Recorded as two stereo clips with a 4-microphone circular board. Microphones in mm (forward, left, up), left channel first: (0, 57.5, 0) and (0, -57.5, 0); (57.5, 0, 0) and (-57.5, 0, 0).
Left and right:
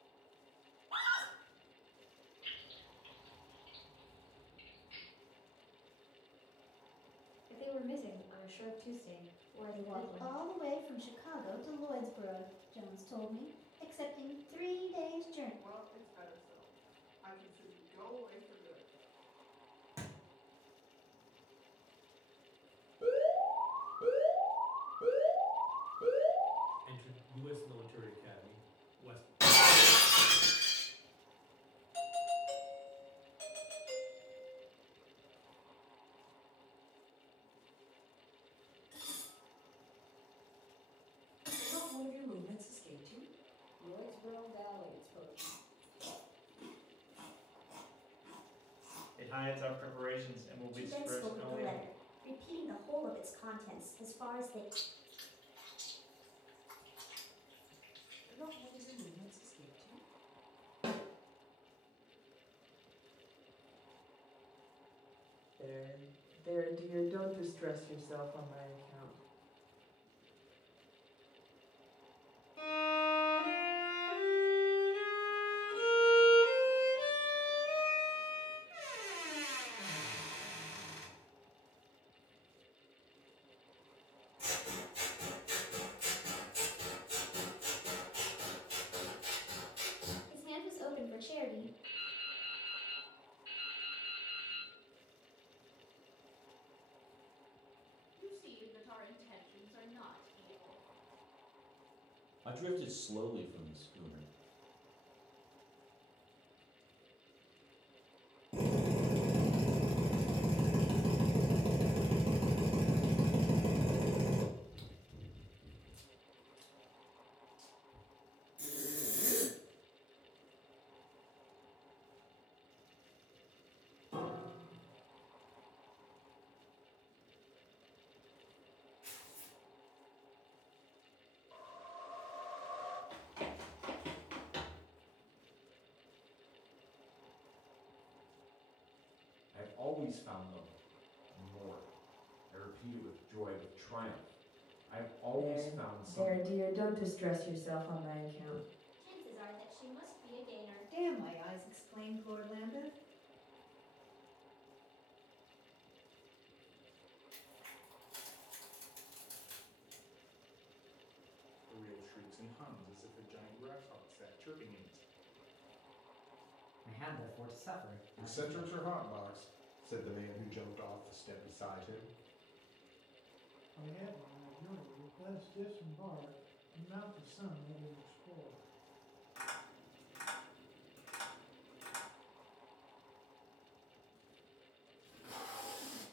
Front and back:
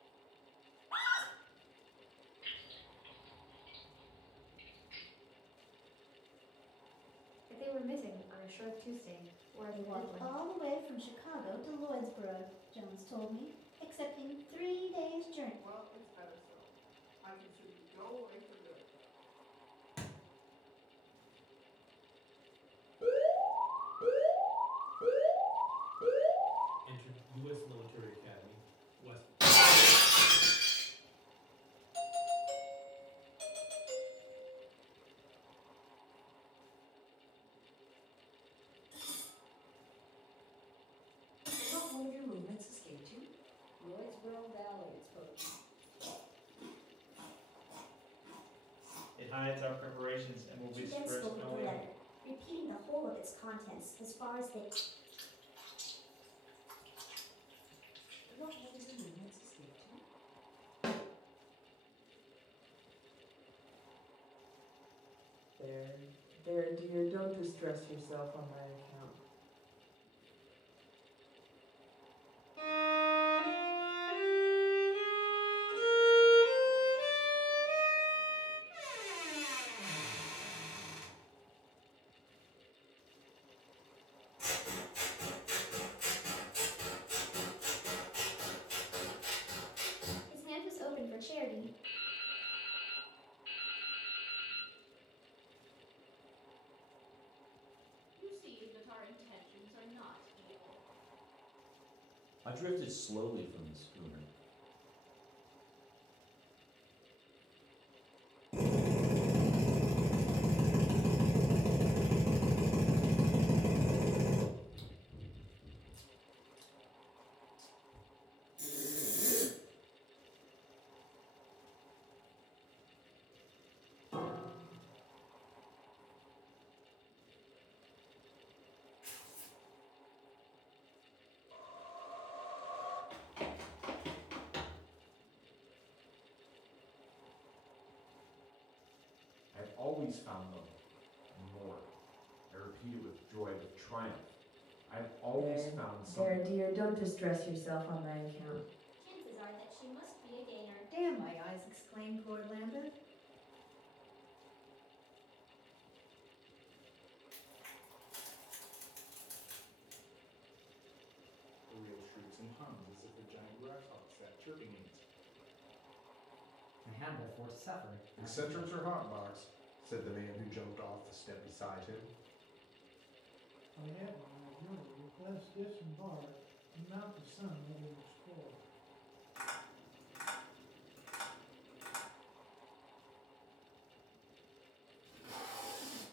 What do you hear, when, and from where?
0.9 s a scream: 70° right, 0.6 m
2.4 s keys jangling: 110° right, 1.4 m
7.5 s a woman speaking: 105° left, 0.7 m
9.7 s a woman speaking: 35° left, 0.6 m
15.6 s a woman speaking: 165° right, 1.0 m
20.0 s a thud: 80° right, 0.7 m
23.0 s an alarm: 95° right, 1.9 m
26.9 s a man speaking: 160° right, 0.7 m
29.4 s breaking glass: 145° left, 0.8 m
31.9 s a doorbell: 160° left, 1.1 m
38.9 s dishes clattering: 170° left, 1.1 m
41.6 s a woman speaking: 105° right, 1.5 m
43.8 s a woman speaking: 45° left, 0.6 m
45.4 s chewing: 170° right, 0.8 m
49.2 s a man speaking: 155° right, 0.9 m
50.7 s a woman speaking: 25° right, 1.0 m
54.7 s chewing: 115° right, 1.6 m
58.3 s a woman speaking: straight ahead, 0.7 m
60.8 s a snare drum: 85° right, 0.5 m
65.6 s a woman speaking: 170° right, 0.8 m
72.6 s a violin: 45° left, 0.5 m
78.7 s a squeak: 95° right, 1.4 m
84.4 s scissors: 85° right, 1.4 m
90.3 s a woman speaking: 50° left, 0.6 m
91.8 s dripping: 115° right, 1.4 m
98.2 s a woman speaking: 160° left, 1.0 m
102.5 s a man speaking: 120° right, 0.6 m
108.5 s a drill: 115° right, 0.7 m
114.5 s chewing: 15° right, 0.7 m
118.6 s a zipper: 155° right, 0.7 m
124.1 s a piano: 85° right, 0.9 m
129.0 s tearing paper: 100° right, 1.9 m
131.5 s a whoosh: 5° left, 0.6 m
133.1 s running footsteps: 70° right, 1.7 m; by 134.9 s 5° left, 1.4 m
139.5 s a man speaking: 95° right, 1.8 m
145.4 s a woman speaking: 100° right, 1.8 m
149.0 s a woman speaking: 40° right, 1.0 m
150.9 s a woman speaking: 85° right, 1.5 m
157.3 s a crack: 90° right, 1.5 m
161.7 s a man speaking: 175° left, 0.8 m
166.8 s a man speaking: straight behind, 1.5 m
168.2 s a man speaking: 55° left, 0.5 m
173.8 s a man speaking: 155° left, 0.7 m
179.3 s tapping: 100° right, 1.8 m
185.1 s tape being pulled: 155° right, 0.8 m